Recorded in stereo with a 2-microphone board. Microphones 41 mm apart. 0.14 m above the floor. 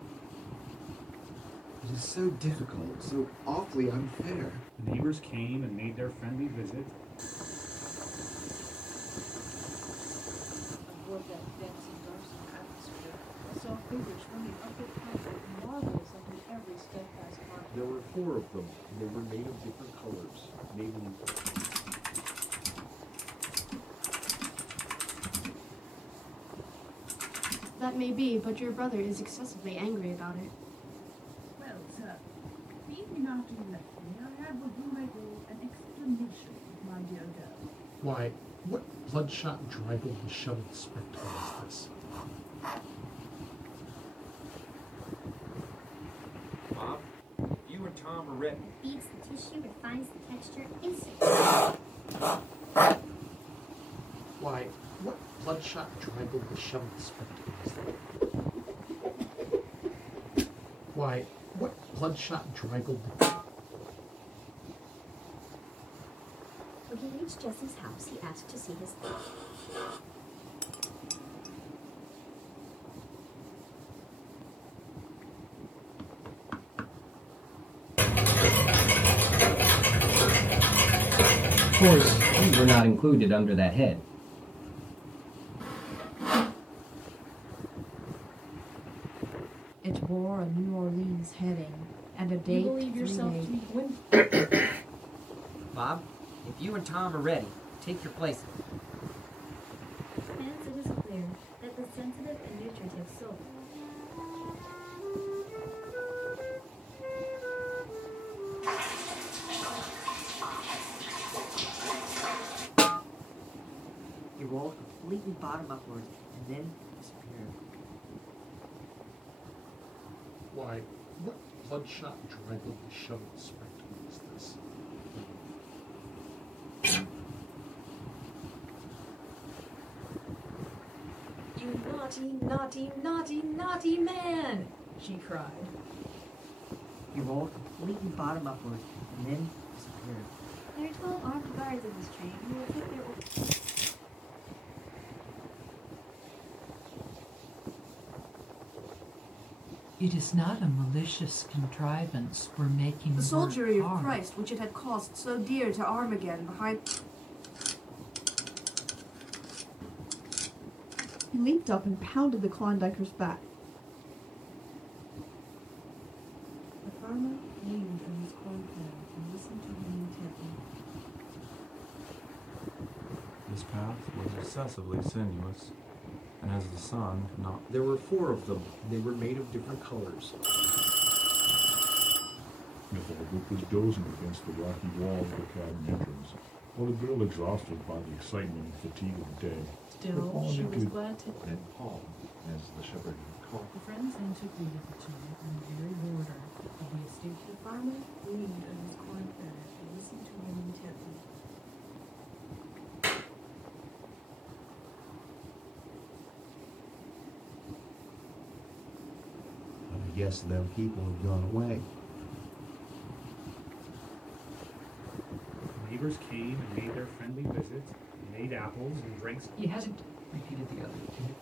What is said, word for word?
It is so difficult, so awfully unfair. The neighbors came and made their friendly visit. Aboard that Betsy Darcy atmosphere, I saw figures running up the country, marvelous unto every steadfast heart. There were four of them, and they were made of different colors, namely That may be, but your brother is excessively angry about it. Well, sir, being after you left me, I have what you might call an explanation, my dear girl. Why, what bloodshot, draggled, disheveled spectre is this? Mom, you and Tom are written. Beats the tissue, refines the texture instantly. Why, what bloodshot, draggled, disheveled spectre is that? Why, what bloodshot, draggled... When he reached Jesse's house, he asked to see his thought. Of course, we were not included under that head. It bore a New Orleans heading and a date. You believe yourself to be win- Bob, if you and Tom are ready, take your places. Hence it is clear that the sensitive and nutritive soul He rolled completely bottom upwards and then disappeared. Why, what bloodshot, draggled, disheveled spectre is this? You naughty, naughty, naughty, naughty man! She cried. He rolled completely bottom upwards and then disappeared. There are twelve armed guards in this train who will take their orders. It is not a malicious contrivance for making the soldiery of Christ, which it had cost so dear to arm again behind. He leaped up and pounded the Klondiker's back. The farmer leaned from his cornfield and listened to him intently. This path was excessively sinuous. And as the sun, not... There were four of them. They were made of different colors. Ethelbert was dozing against the rocky wall of the cabin entrance, while the girl, exhausted by the excitement and fatigue of the day, Still, she was glad to... And Paul, as the shepherd had called. The friends then took leave of the two on the very border of the estate. The farmer leaned on his cornfield and listened to him intently. I guess them people have gone away. Neighbors came and made their friendly visit, and ate apples and drank. He hasn't, repeated the other.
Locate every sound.
1.8 s a man speaking: 30° right (ahead or behind), 1.9 m; by 4.7 s 15° left (ahead or behind), 2 m
4.8 s a man speaking: 20° right (ahead or behind), 1.9 m
7.2 s boiling: 20° right (ahead or behind), 0.8 m
10.9 s a woman speaking: 5° left (ahead or behind), 1.6 m
17.7 s a man speaking: 20° right (ahead or behind), 1.1 m
21.3 s typing on a keyboard: centre (ahead or behind), 0.9 m
27.8 s a woman speaking: 10° right (ahead or behind), 1.0 m
31.6 s a woman speaking: 40° right (ahead or behind), 1.6 m
38.0 s a man speaking: 10° left (ahead or behind), 1.8 m
41.1 s writing: 10° left (ahead or behind), 1.1 m
46.8 s a man speaking: 40° left (ahead or behind), 1.9 m
48.6 s a woman speaking: 45° right (ahead or behind), 2.5 m
51.2 s writing: 65° left (ahead or behind), 1.1 m
54.4 s a man speaking: 15° right (ahead or behind), 1.2 m
57.9 s a whoosh: 25° right (ahead or behind), 1.0 m
61.0 s a man speaking: 15° left (ahead or behind), 1.1 m
63.2 s a snare drum: 60° right (ahead or behind), 1.8 m
66.9 s a woman speaking: 5° right (ahead or behind), 1.2 m
69.0 s dishes clattering: 10° left (ahead or behind), 1.7 m
70.6 s dishes clattering: 25° left (ahead or behind), 0.7 m
76.0 s knocking: 20° left (ahead or behind), 1.1 m
78.0 s ticking: 50° left (ahead or behind), 0.6 m
81.8 s a man speaking: 25° right (ahead or behind), 2 m
85.6 s sawing: 15° left (ahead or behind), 0.9 m
89.8 s a woman speaking: 20° right (ahead or behind), 1.0 m
92.5 s a woman speaking: 25° left (ahead or behind), 1.8 m
94.1 s throat clearing: 45° right (ahead or behind), 1.0 m
95.8 s a man speaking: 5° right (ahead or behind), 1.3 m
100.4 s a woman speaking: 40° right (ahead or behind), 2.5 m
103.4 s a flute: 15° left (ahead or behind), 2 m
108.6 s dripping: 15° right (ahead or behind), 1.1 m
112.8 s a snare drum: 20° left (ahead or behind), 0.7 m
114.4 s a man speaking: 10° right (ahead or behind), 1.0 m
120.5 s a man speaking: 15° right (ahead or behind), 1.8 m
126.8 s a guitar: 50° left (ahead or behind), 1.7 m
131.6 s a woman speaking: 15° right (ahead or behind), 1.8 m
137.1 s a man speaking: 10° right (ahead or behind), 1.2 m
140.8 s a woman speaking: 10° left (ahead or behind), 2.0 m
143.2 s crushing: 30° left (ahead or behind), 1.0 m
150.0 s a woman speaking: 30° left (ahead or behind), 1.2 m
153.2 s a woman speaking: 10° right (ahead or behind), 1.1 m
156.9 s tapping: centre (ahead or behind), 0.7 m
161.3 s a woman speaking: 25° right (ahead or behind), 1.1 m
166.8 s a woman speaking: 25° right (ahead or behind), 1.9 m
173.5 s a man speaking: centre (ahead or behind), 1.3 m
177.7 s a man speaking: 10° right (ahead or behind), 1.2 m
180.4 s a phone ringing: 10° left (ahead or behind), 2 m
182.9 s a man speaking: 20° right (ahead or behind), 1.7 m
189.9 s a woman speaking: 5° left (ahead or behind), 1.9 m
191.4 s a man speaking: 25° left (ahead or behind), 1.6 m
193.7 s a woman speaking: 30° right (ahead or behind), 2 m
197.5 s a woman speaking: 40° right (ahead or behind), 1.4 m
203.0 s a clap: 50° right (ahead or behind), 2.5 m
209.9 s a man speaking: 15° left (ahead or behind), 1.2 m
215.8 s a man speaking: 40° right (ahead or behind), 2 m
219.6 s a man speaking: 25° right (ahead or behind), 1.9 m